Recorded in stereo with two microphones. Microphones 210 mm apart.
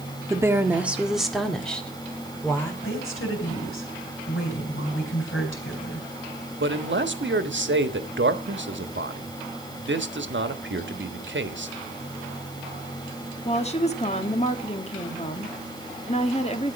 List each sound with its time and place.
0.3 s a woman speaking: 15° right (ahead or behind), 1.5 m; by 2.7 s 10° left (ahead or behind), 2.5 m
2.8 s a woman speaking: 80° left, 4.5 m
6.6 s a man speaking: 60° right (ahead or behind), 1.2 m
13.4 s a woman speaking: 30° left (ahead or behind), 1.4 m